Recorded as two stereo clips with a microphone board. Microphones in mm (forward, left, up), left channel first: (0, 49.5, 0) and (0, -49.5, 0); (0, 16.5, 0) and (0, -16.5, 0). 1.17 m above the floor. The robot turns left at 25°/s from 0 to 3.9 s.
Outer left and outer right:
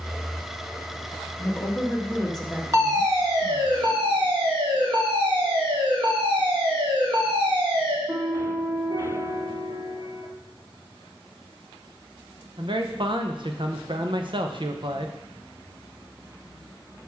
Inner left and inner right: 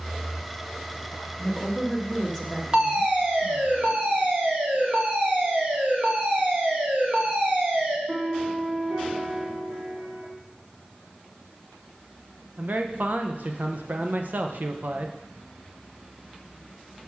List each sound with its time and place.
1.4 s a woman speaking: 30° left, 1.5 m; by 3.7 s 30° right, 1.5 m
2.7 s a fire alarm: 30° right (ahead or behind), 1.8 m; by 8.0 s 50° right (ahead or behind), 1.8 m
8.1 s a piano: 55° right (ahead or behind), 2 m
12.6 s a man speaking: 55° right (ahead or behind), 0.9 m